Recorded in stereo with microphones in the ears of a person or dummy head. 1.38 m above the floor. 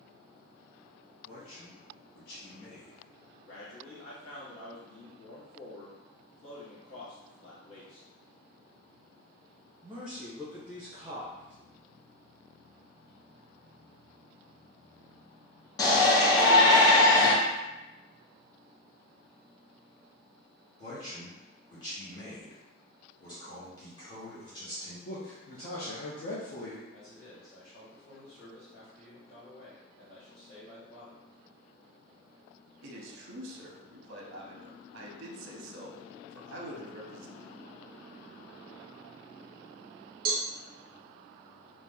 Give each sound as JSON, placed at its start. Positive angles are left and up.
{"t": 1.2, "sound": "a man speaking", "side_deg": 65, "distance_m": 1.5}
{"t": 3.5, "sound": "a man speaking", "side_deg": 75, "distance_m": 1.2}
{"t": 9.8, "sound": "a man speaking", "side_deg": -5, "distance_m": 0.8}
{"t": 15.8, "sound": "a shout", "side_deg": 20, "distance_m": 0.8}
{"t": 20.8, "sound": "a man speaking", "side_deg": 25, "distance_m": 1.2}
{"t": 25.1, "sound": "a man speaking", "side_deg": 50, "distance_m": 0.6}
{"t": 26.9, "sound": "a man speaking", "side_deg": 60, "distance_m": 1.5}
{"t": 32.8, "sound": "a man speaking", "side_deg": -75, "distance_m": 0.6}
{"t": 40.2, "sound": "a cowbell", "side_deg": -45, "distance_m": 0.6}